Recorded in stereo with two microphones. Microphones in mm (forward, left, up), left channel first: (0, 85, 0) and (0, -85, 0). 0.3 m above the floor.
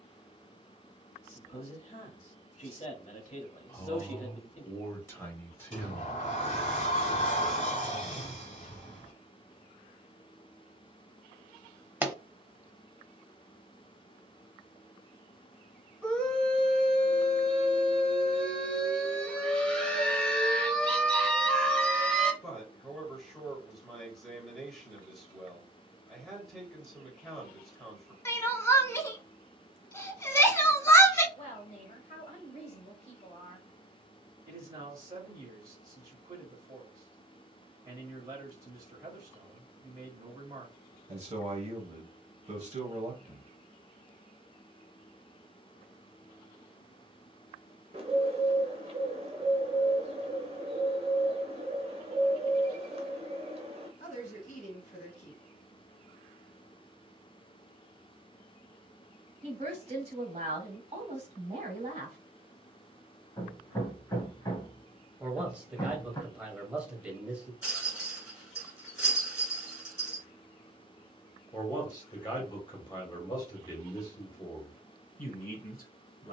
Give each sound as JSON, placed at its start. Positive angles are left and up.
{"t": 1.3, "sound": "a man speaking", "side_deg": 45, "distance_m": 1.2}
{"t": 3.7, "sound": "a man speaking", "side_deg": 15, "distance_m": 1.1}
{"t": 5.7, "sound": "a sliding door", "side_deg": 45, "distance_m": 1.0}
{"t": 12.0, "sound": "a pop", "side_deg": -15, "distance_m": 0.6}
{"t": 16.0, "sound": "a scream", "side_deg": 5, "distance_m": 1.0}
{"t": 22.4, "sound": "a man speaking", "side_deg": 0, "distance_m": 1.4}
{"t": 28.2, "sound": "crying", "side_deg": 15, "distance_m": 0.5}
{"t": 31.3, "sound": "a woman speaking", "side_deg": 40, "distance_m": 1.6}
{"t": 34.5, "sound": "a man speaking", "side_deg": -20, "distance_m": 1.4}
{"t": 41.1, "sound": "a man speaking", "side_deg": -40, "distance_m": 1.3}
{"t": 47.9, "sound": "a bird", "side_deg": -35, "distance_m": 0.9}
{"t": 54.0, "sound": "a woman speaking", "side_deg": 50, "distance_m": 2.5}
{"t": 59.4, "sound": "a woman speaking", "side_deg": -35, "distance_m": 1.6}
{"t": 63.4, "sound": "hammering", "side_deg": 25, "distance_m": 0.8}
{"t": 65.2, "sound": "a man speaking", "side_deg": -5, "distance_m": 1.2}
{"t": 67.6, "sound": "a rattle", "side_deg": -5, "distance_m": 1.8}
{"t": 71.5, "sound": "a man speaking", "side_deg": 25, "distance_m": 1.6}
{"t": 75.2, "sound": "a man speaking", "side_deg": 55, "distance_m": 2.0}